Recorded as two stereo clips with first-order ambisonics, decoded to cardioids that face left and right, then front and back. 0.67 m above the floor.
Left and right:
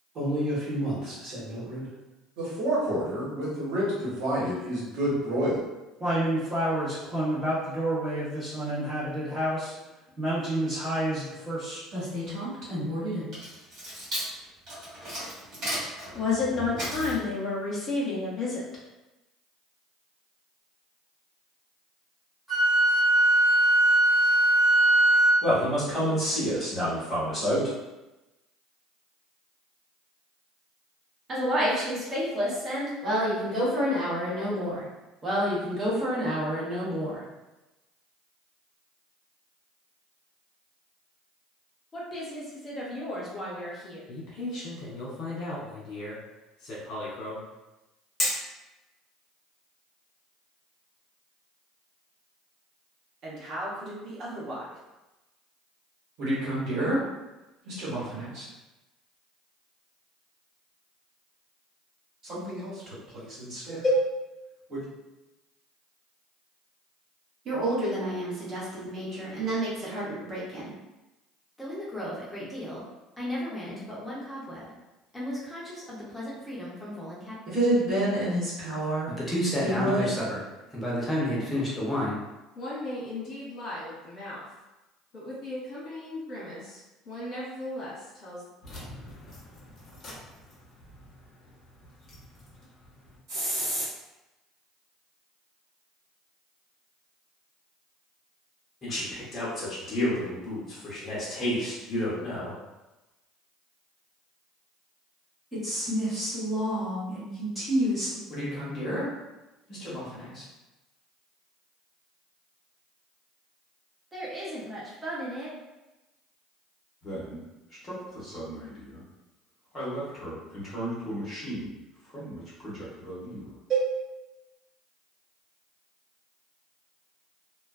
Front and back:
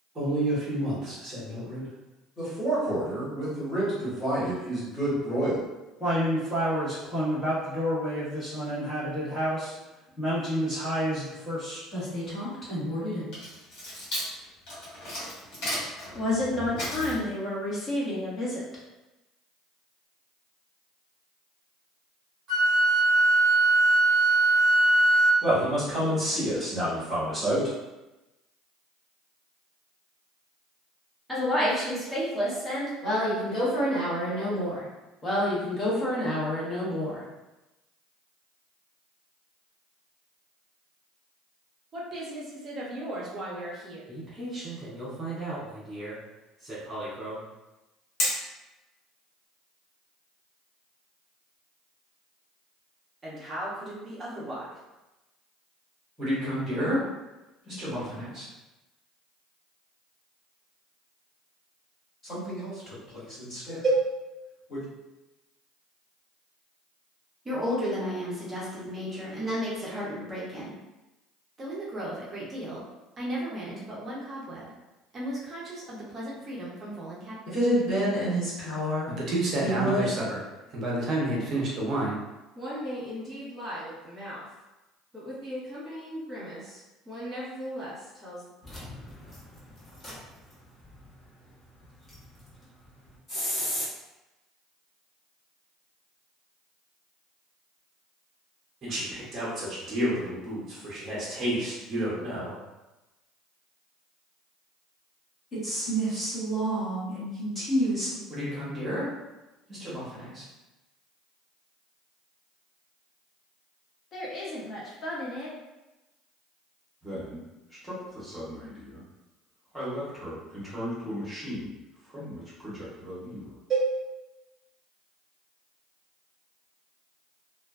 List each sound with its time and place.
0.1 s a man speaking: 105° right, 1.2 m
2.4 s a man speaking: 80° right, 1.1 m
6.0 s a man speaking: 50° right, 1.1 m
11.9 s a woman speaking: 60° right, 1.6 m
13.3 s keys jangling: 35° right, 1.3 m
16.1 s a woman speaking: 45° left, 0.6 m
22.5 s a flute: 170° right, 1.0 m
25.4 s a man speaking: 125° left, 1.2 m
31.3 s a woman speaking: 90° right, 0.6 m
33.0 s a woman speaking: 40° right, 1.6 m
35.2 s a woman speaking: 40° right, 0.6 m
41.9 s a woman speaking: 150° left, 0.6 m
44.1 s a man speaking: 105° left, 1.2 m
48.2 s hammering: 15° left, 0.7 m
53.2 s a man speaking: 115° right, 0.7 m
56.2 s a man speaking: 110° right, 1.1 m
62.2 s a man speaking: 45° right, 1.7 m
63.8 s a cowbell: 140° left, 0.8 m
67.5 s a woman speaking: 105° right, 0.7 m
71.6 s a woman speaking: 160° left, 0.6 m
77.5 s a woman speaking: 40° right, 1.2 m
79.1 s a man speaking: 170° left, 0.6 m
82.5 s a woman speaking: 100° left, 1.3 m
88.6 s keys jangling: 45° left, 0.6 m
93.3 s a hiss: 70° right, 1.7 m
98.8 s a man speaking: 135° left, 0.6 m
105.5 s a woman speaking: 5° right, 1.0 m
108.3 s a man speaking: 110° left, 0.9 m
114.1 s a woman speaking: 15° right, 0.5 m
117.0 s a man speaking: 105° left, 0.9 m
123.7 s a cowbell: 120° right, 1.2 m